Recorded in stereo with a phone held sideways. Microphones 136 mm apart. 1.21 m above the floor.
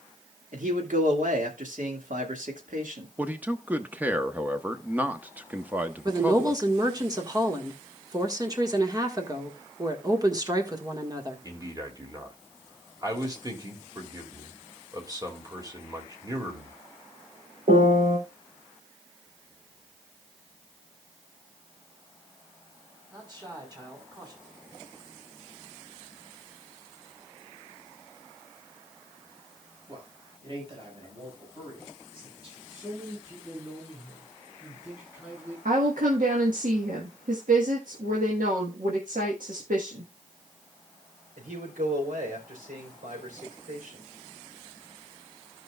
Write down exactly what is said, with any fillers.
And he would go away after seeing five or six patients. What he took good care, however, not to confide to the public. For the nobles and merchants of Holland, four centuries and a half ago, were at open strife with one another. Indeed I do not. I was thinking, forgive me, of some person much nearer me. Not shy, child. Caution. Well, it ain't that I'm in a mortal hurry. So many people know me here. You think kindly... I will come down and see him. His visits, were they known, would excite suspicion. And he would go away after seeing five or six patients.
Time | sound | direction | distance
0.5 | a man speaking | 75° right (ahead or behind) | 2 m
3.2 | a man speaking | 10° right (ahead or behind) | 0.9 m
6.0 | a woman speaking | 30° right (ahead or behind) | 1.7 m
11.4 | a man speaking | 30° right (ahead or behind) | 2 m
17.7 | a piano | 85° right | 3.5 m
23.1 | a man speaking | 35° right (ahead or behind) | 4.5 m
29.9 | a man speaking | 45° right (ahead or behind) | 6 m
32.7 | a man speaking | 20° right (ahead or behind) | 9 m
35.6 | a woman speaking | 85° right | 1.5 m
41.4 | a man speaking | 75° right (ahead or behind) | 4 m